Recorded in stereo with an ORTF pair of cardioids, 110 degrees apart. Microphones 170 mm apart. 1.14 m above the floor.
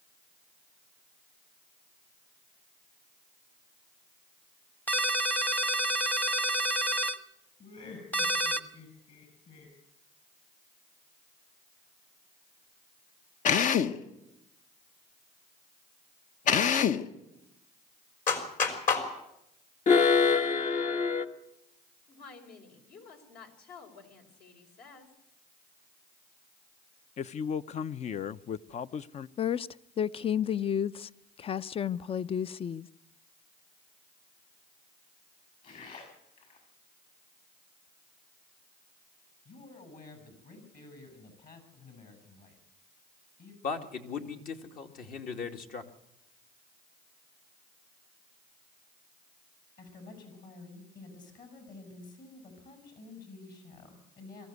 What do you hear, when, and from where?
4.9 s a ringtone: 10° left, 1.1 m
7.6 s laughter: 50° left, 7 m
13.4 s a drill: 50° left, 0.9 m
18.3 s a clap: 50° left, 3.5 m
19.9 s an alarm: 45° left, 1.2 m
22.1 s a woman speaking: 70° left, 5 m
27.2 s a man speaking: 45° left, 0.6 m
29.4 s a woman speaking: 35° left, 0.5 m
35.6 s footsteps: 50° left, 9.5 m
39.5 s a man speaking: 55° left, 7.5 m
43.6 s a man speaking: 55° left, 2.5 m
49.8 s a woman speaking: 55° left, 8 m